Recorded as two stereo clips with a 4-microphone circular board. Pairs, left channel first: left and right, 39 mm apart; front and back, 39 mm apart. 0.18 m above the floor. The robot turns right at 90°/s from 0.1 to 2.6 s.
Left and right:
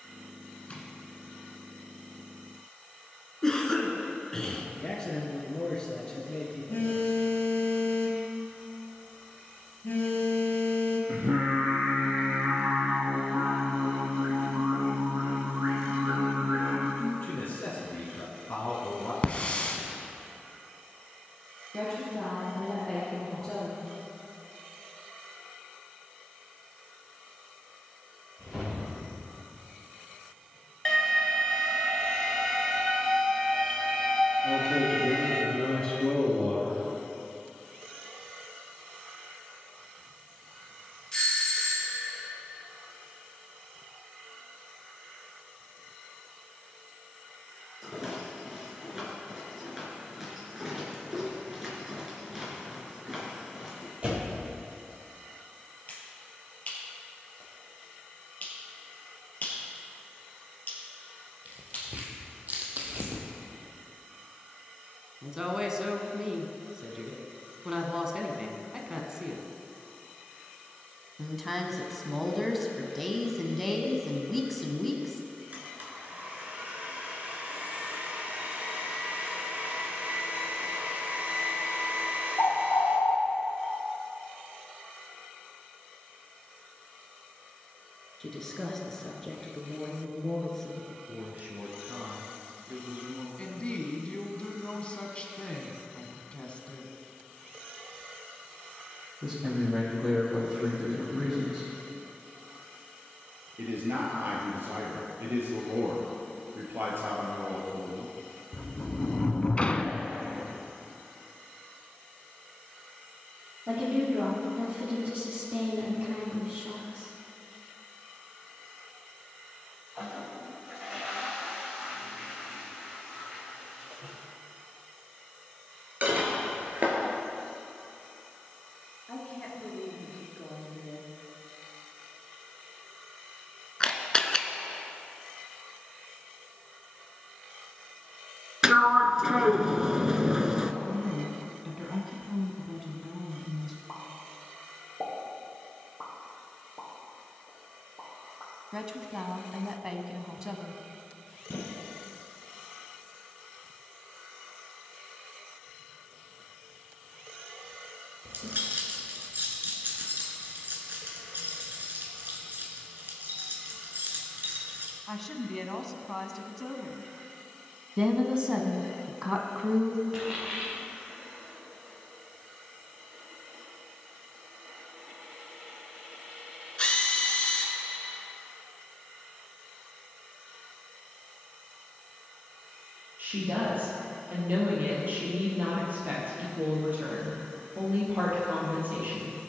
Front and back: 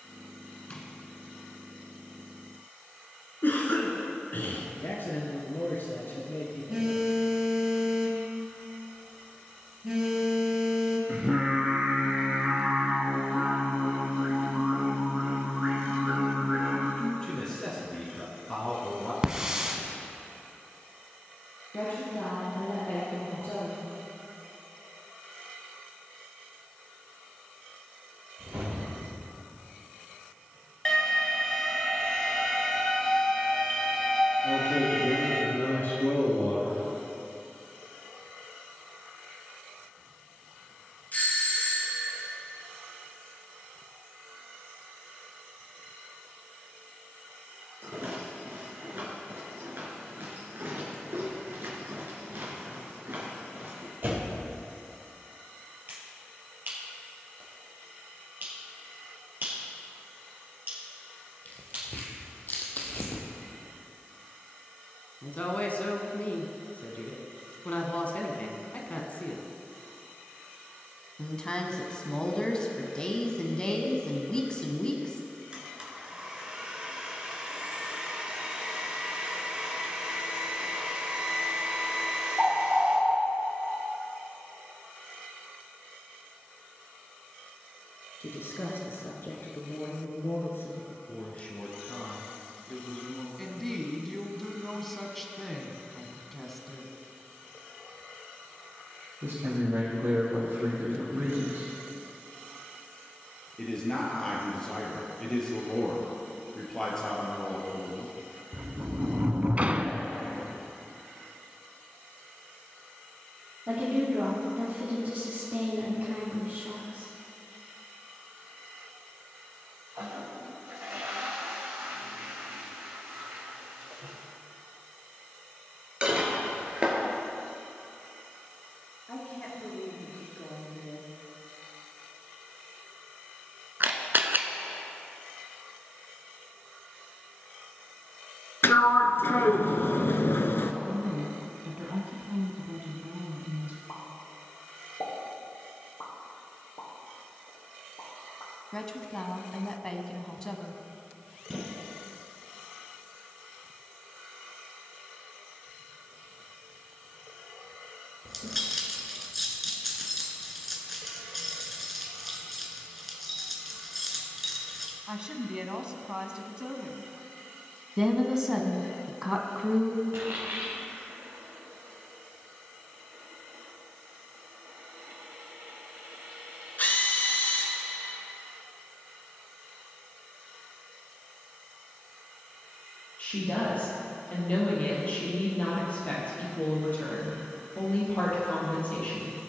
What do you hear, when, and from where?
0.7 s tapping: 45° left, 2 m; by 0.8 s 60° left, 2 m
3.4 s a cough: 20° left, 2 m
4.8 s a man speaking: 20° left, 2.5 m
6.7 s a phone buzzing: 105° left, 3 m
11.1 s singing: 110° right, 1.8 m
17.0 s a man speaking: 70° left, 2 m
19.2 s a hiss: 115° left, 1.1 m
21.7 s a woman speaking: 5° left, 3.5 m
28.4 s a whoosh: 170° right, 4.5 m
30.9 s an alarm: 45° left, 1.5 m
34.4 s a man speaking: 15° left, 3.5 m
41.1 s a doorbell: 20° left, 3 m
47.8 s a rattle: 170° right, 3 m
54.0 s a door slam: 145° right, 3.5 m
55.9 s a finger snap: 135° left, 3.5 m
61.5 s tearing paper: 45° right, 1.8 m
65.2 s a woman speaking: 25° right, 1.4 m
71.2 s a woman speaking: straight ahead, 1.0 m
75.5 s a blender: 120° right, 2 m
82.4 s a bird: 95° left, 2.5 m
88.2 s a woman speaking: 10° left, 2 m
91.1 s a man speaking: 55° right, 2.5 m
93.4 s a woman speaking: 80° left, 1.4 m
99.2 s a man speaking: 175° right, 4.5 m
103.6 s a man speaking: 75° right, 3.5 m
108.5 s a sliding door: 135° left, 0.6 m
113.7 s a woman speaking: 135° right, 4.5 m
120.0 s a toilet flushing: 165° right, 3 m
126.0 s dishes clattering: 125° right, 2.5 m
129.1 s a woman speaking: 40° left, 3 m
133.8 s a camera shutter: 150° left, 0.8 m
138.6 s a sliding door: 20° right, 0.5 m
140.8 s a woman speaking: 175° right, 1.7 m
143.9 s a pop: 5° right, 3.5 m
148.7 s a woman speaking: 50° right, 1.0 m
151.5 s a gunshot: 90° left, 1.2 m
158.2 s keys jangling: 95° right, 1.7 m
165.1 s a woman speaking: 165° left, 1.0 m
168.0 s a woman speaking: 120° right, 1.1 m
170.1 s a dropped coin: 160° right, 3.5 m
176.8 s a drill: 30° left, 1.7 m
183.2 s a woman speaking: 55° right, 4 m